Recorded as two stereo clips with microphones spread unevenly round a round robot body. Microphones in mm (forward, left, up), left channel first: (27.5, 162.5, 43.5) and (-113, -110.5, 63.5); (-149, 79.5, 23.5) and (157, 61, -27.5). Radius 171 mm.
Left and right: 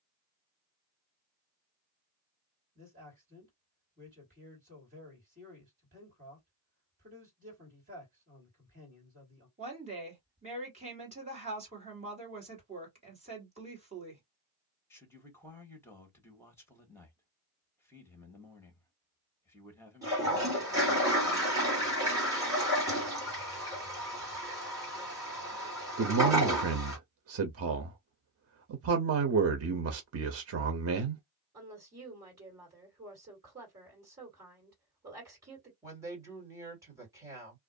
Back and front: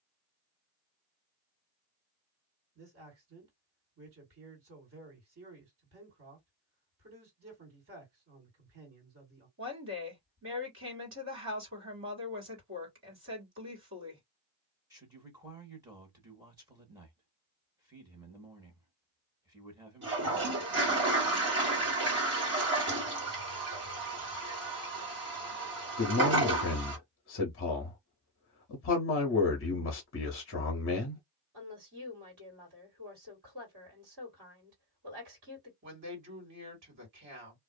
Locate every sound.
2.8 s a man speaking: 50° right, 1.9 m
9.6 s a woman speaking: 45° right, 1.6 m
14.9 s a man speaking: 5° left, 1.0 m
20.0 s a toilet flushing: 35° right, 1.5 m
26.0 s a man speaking: 135° right, 0.7 m
31.5 s a woman speaking: 55° right, 1.7 m
35.8 s a woman speaking: 35° right, 1.6 m